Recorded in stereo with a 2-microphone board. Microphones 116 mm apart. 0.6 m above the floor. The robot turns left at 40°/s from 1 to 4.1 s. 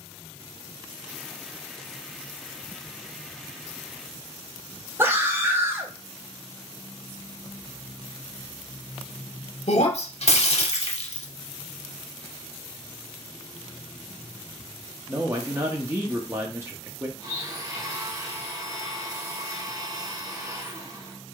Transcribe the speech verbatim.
Whoops! No, I do not indeed, replied Mister Pickwick.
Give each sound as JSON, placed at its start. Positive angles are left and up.
{"t": 5.0, "sound": "a scream", "side_deg": -20, "distance_m": 0.7}
{"t": 9.7, "sound": "breaking glass", "side_deg": 65, "distance_m": 0.7}
{"t": 15.1, "sound": "a man speaking", "side_deg": -25, "distance_m": 0.6}
{"t": 17.2, "sound": "a blender", "side_deg": -30, "distance_m": 1.0}